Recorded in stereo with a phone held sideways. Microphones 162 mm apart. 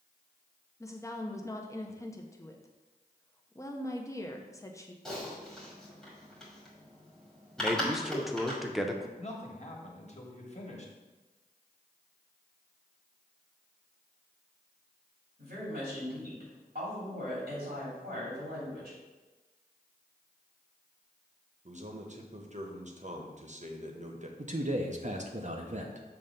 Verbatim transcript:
Missus Allen was not inattentive to it. "Well, my dear," said she. Made Eastern tour to get a... Nothing happened until we had finished. Very much indeed. All the more as I acquire the language. It was on the tip of Durham's tongue to say that no... De- Two days passed without event.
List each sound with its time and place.
0.8 s a woman speaking: 20° left (ahead or behind), 0.7 m
5.0 s typing on a keyboard: centre (ahead or behind), 2 m
7.6 s a man speaking: centre (ahead or behind), 0.7 m
9.2 s a man speaking: 45° left (ahead or behind), 1.4 m
15.4 s a woman speaking: 70° right (ahead or behind), 3.5 m
21.6 s a man speaking: 50° right (ahead or behind), 0.9 m
24.4 s a man speaking: 50° right (ahead or behind), 0.6 m